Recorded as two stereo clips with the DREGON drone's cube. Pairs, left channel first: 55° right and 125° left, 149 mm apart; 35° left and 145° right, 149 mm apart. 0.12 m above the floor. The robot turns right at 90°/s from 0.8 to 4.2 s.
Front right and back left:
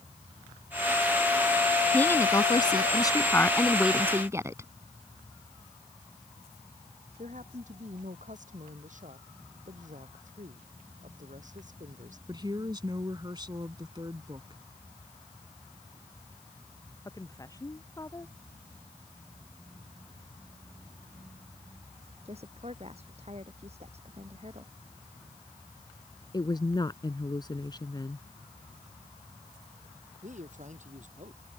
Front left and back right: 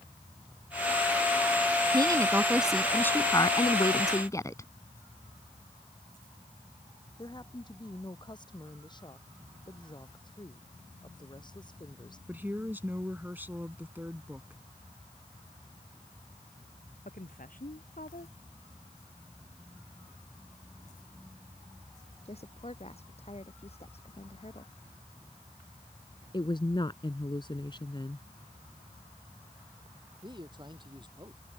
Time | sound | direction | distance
1.9 | a woman speaking | 130° right | ?
7.2 | a woman speaking | 95° left | ?
12.3 | a woman speaking | 150° left | ?
17.1 | a woman speaking | 10° left | ?
22.2 | a woman speaking | 80° left | ?
26.3 | a woman speaking | 10° right | ?
30.2 | a man speaking | 155° left | ?